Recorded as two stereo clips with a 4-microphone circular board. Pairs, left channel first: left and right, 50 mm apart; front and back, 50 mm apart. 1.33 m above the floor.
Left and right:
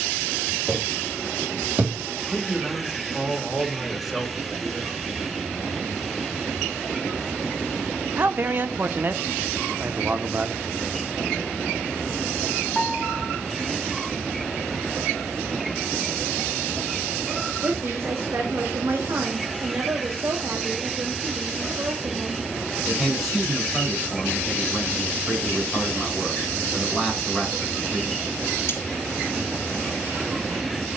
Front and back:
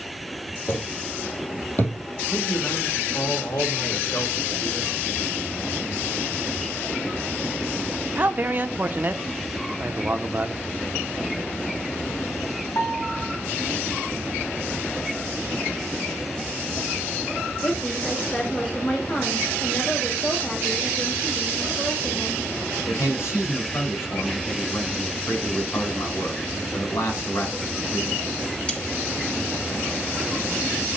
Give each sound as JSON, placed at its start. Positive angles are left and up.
{"t": 0.7, "sound": "footsteps", "azimuth_deg": -25, "distance_m": 2.5}
{"t": 2.3, "sound": "a man speaking", "azimuth_deg": 0, "distance_m": 3.5}
{"t": 8.2, "sound": "a man speaking", "azimuth_deg": -135, "distance_m": 0.8}
{"t": 12.8, "sound": "a piano", "azimuth_deg": 10, "distance_m": 5.5}
{"t": 17.6, "sound": "a woman speaking", "azimuth_deg": -60, "distance_m": 2.0}
{"t": 22.9, "sound": "a man speaking", "azimuth_deg": -5, "distance_m": 6.0}
{"t": 28.7, "sound": "cutlery clinking", "azimuth_deg": 65, "distance_m": 1.9}